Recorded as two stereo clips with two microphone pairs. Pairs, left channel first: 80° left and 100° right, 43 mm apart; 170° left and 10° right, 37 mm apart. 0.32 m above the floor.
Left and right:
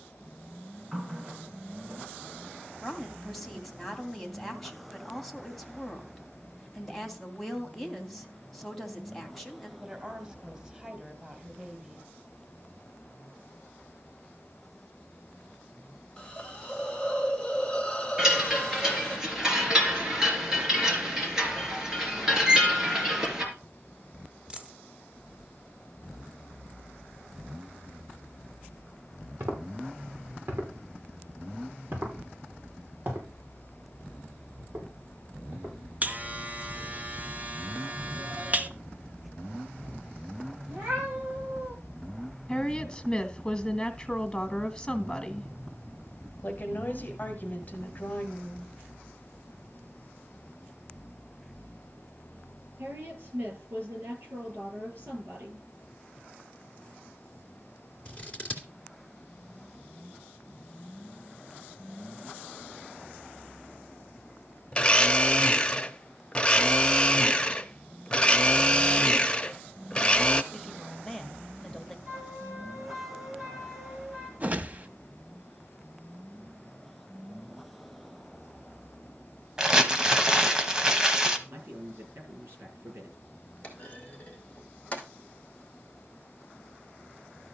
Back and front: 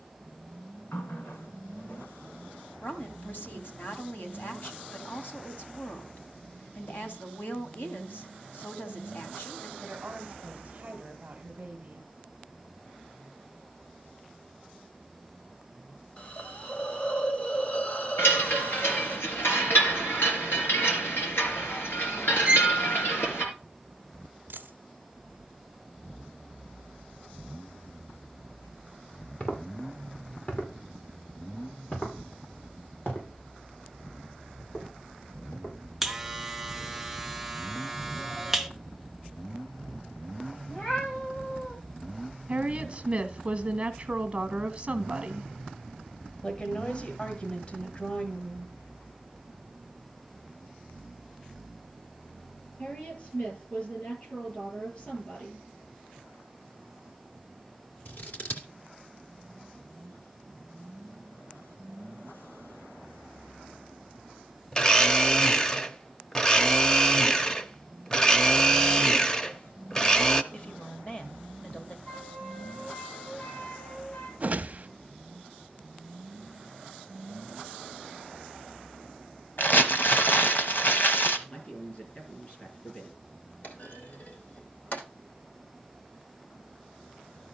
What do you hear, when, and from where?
0.9 s a running tap: 175° right, 2 m
2.8 s a woman speaking: 170° left, 2 m
9.8 s a woman speaking: 40° right, 1.7 m
16.2 s a hiss: 145° left, 1.4 m
18.2 s a chime: 175° right, 3.5 m
22.4 s a violin: 40° right, 0.8 m
24.5 s a dropped coin: 35° right, 1.0 m
29.4 s footsteps: 135° right, 4 m; by 35.7 s 145° right, 7.5 m
36.0 s a buzzer: 85° right, 0.9 m
40.7 s a cat meowing: 150° right, 3.5 m
42.5 s a woman speaking: 15° left, 1.3 m
46.4 s a woman speaking: 120° left, 1.5 m
52.8 s a woman speaking: 130° right, 8 m
58.0 s scissors: 145° left, 2.5 m
64.7 s a blender: 130° left, 0.7 m
70.5 s a woman speaking: 165° left, 1.0 m
72.0 s a flute: 155° right, 4.5 m
74.4 s a whoosh: 55° right, 0.7 m
79.6 s crumpling: 170° right, 1.3 m
81.5 s a man speaking: 130° right, 6 m
83.6 s a clunk: 140° left, 2.5 m